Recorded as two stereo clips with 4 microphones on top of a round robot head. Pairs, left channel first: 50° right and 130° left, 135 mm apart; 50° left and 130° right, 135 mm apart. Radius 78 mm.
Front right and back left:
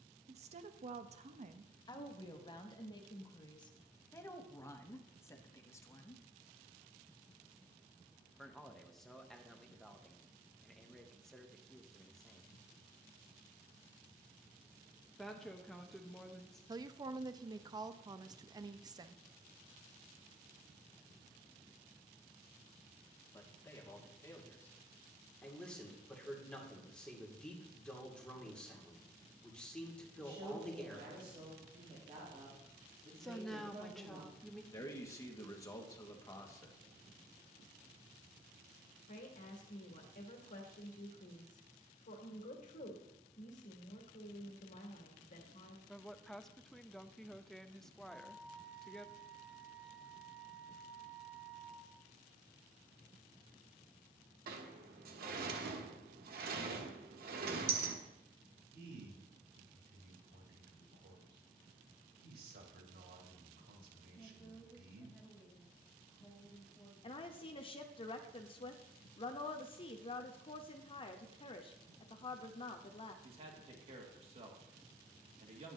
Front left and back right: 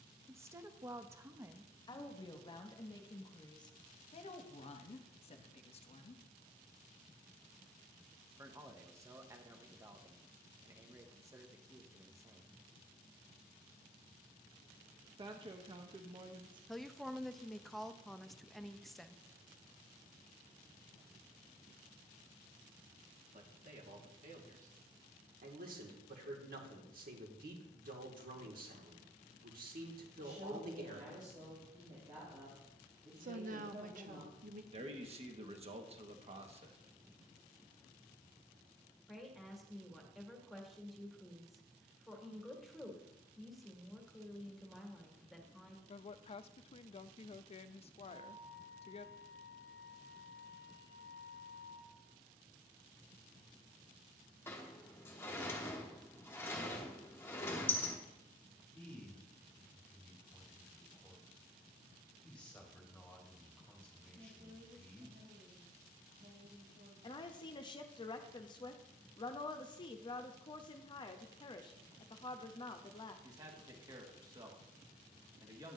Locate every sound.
0.3 s a woman speaking: 160° left, 0.7 m
1.9 s a woman speaking: straight ahead, 1.2 m
4.1 s a woman speaking: 15° left, 0.9 m
8.4 s a man speaking: 130° right, 0.9 m
15.2 s a woman speaking: 135° right, 0.8 m
16.7 s a woman speaking: 135° left, 0.5 m
23.3 s a man speaking: 120° right, 1.8 m
25.4 s a man speaking: 130° right, 2 m
30.2 s a woman speaking: 170° left, 3.5 m
33.2 s a woman speaking: 135° right, 1.0 m
34.7 s a man speaking: 110° right, 1.4 m
39.1 s a woman speaking: 45° right, 1.8 m
45.9 s a woman speaking: 35° left, 0.5 m
48.1 s a flute: 130° right, 4 m
54.5 s a sliding door: 120° left, 1.2 m
58.7 s a man speaking: 130° left, 3 m
64.1 s a woman speaking: 145° right, 5 m
67.0 s a woman speaking: 5° right, 0.7 m
73.2 s a man speaking: 170° left, 1.7 m